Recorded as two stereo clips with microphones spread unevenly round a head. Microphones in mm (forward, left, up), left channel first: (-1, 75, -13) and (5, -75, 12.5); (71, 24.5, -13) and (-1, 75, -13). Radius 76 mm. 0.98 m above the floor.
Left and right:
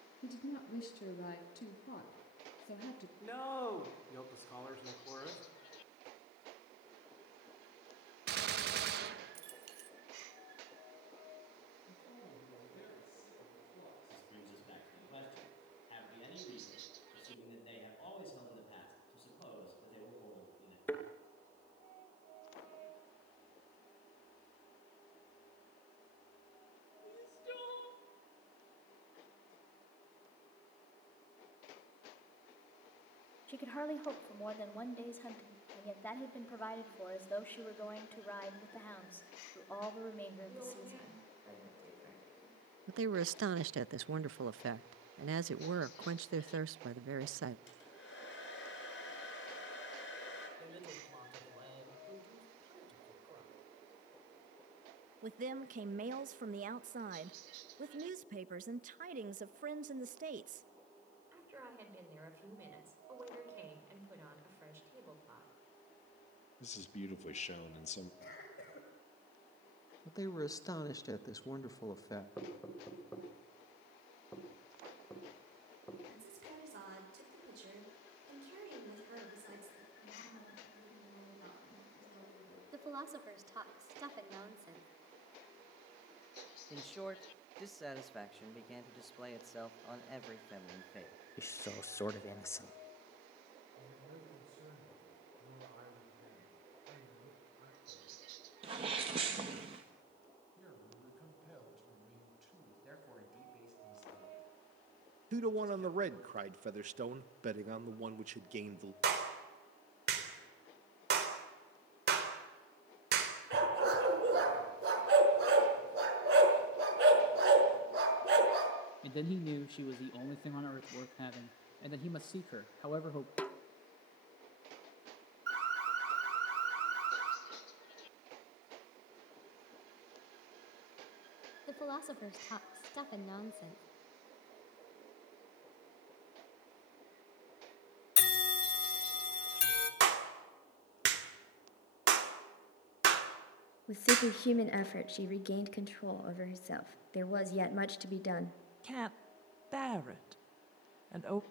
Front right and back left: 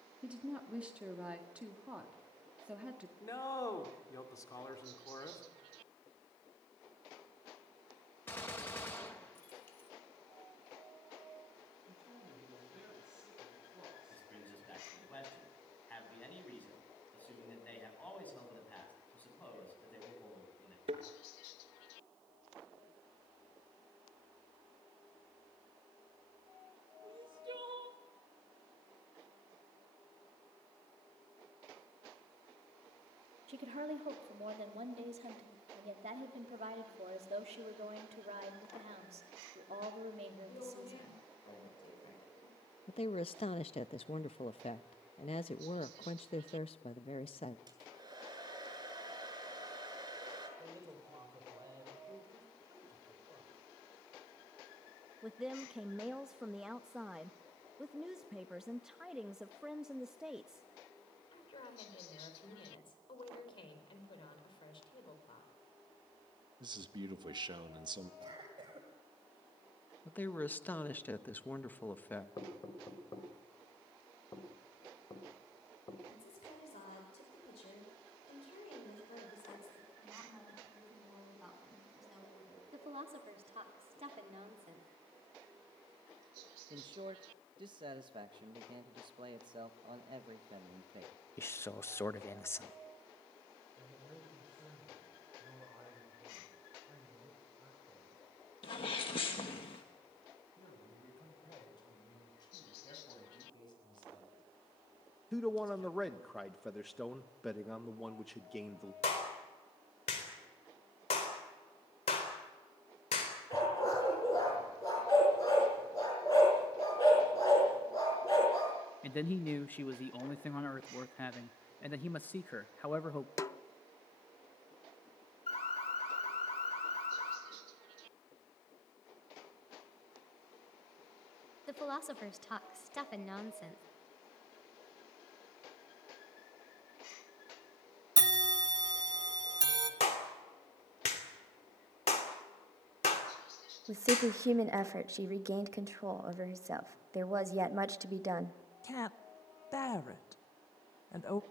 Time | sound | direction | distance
0.2 | a woman speaking | 70° left | 1.9 m
3.2 | a man speaking | 15° left | 2.5 m
8.3 | a gunshot | 110° right | 0.8 m
11.9 | a man speaking | 65° left | 9.5 m
14.1 | a man speaking | 35° left | 8.5 m
20.9 | a thud | 175° left | 2.5 m
27.0 | crying | 115° left | 1.8 m
33.5 | a woman speaking | 170° left | 2.5 m
40.5 | a woman speaking | 10° right | 5 m
42.9 | a woman speaking | 90° right | 0.5 m
47.7 | a hair dryer | 105° left | 7 m
50.6 | a man speaking | 145° right | 4 m
55.2 | a woman speaking | 130° right | 0.8 m
61.3 | a woman speaking | 10° right | 4 m
66.6 | a man speaking | 120° left | 1.3 m
68.2 | a cough | 115° left | 4 m
70.0 | a woman speaking | 35° left | 1.2 m
72.4 | knocking | 15° left | 4 m
76.1 | a woman speaking | 60° right | 5 m
80.0 | a woman speaking | 60° left | 9.5 m
82.7 | a woman speaking | 160° right | 2.5 m
86.7 | a man speaking | 175° left | 1.2 m
91.4 | a man speaking | 25° left | 0.8 m
93.8 | a man speaking | 120° right | 4.5 m
98.6 | a sneeze | 30° right | 1.4 m
100.6 | a man speaking | straight ahead | 6 m
102.8 | a man speaking | straight ahead | 6.5 m
105.3 | a man speaking | 125° right | 0.8 m
109.0 | a clap | 60° right | 4 m
113.5 | a dog barking | 105° right | 5.5 m
119.0 | a man speaking | 35° left | 0.5 m
123.4 | a snare drum | 5° left | 0.6 m
125.5 | an alarm | 75° right | 2.5 m
131.7 | a woman speaking | 50° left | 1.0 m
138.2 | a bell | 100° left | 1.9 m
140.0 | a clap | 75° right | 2.0 m
143.9 | a woman speaking | 90° left | 1.1 m
148.8 | a woman speaking | 5° left | 0.6 m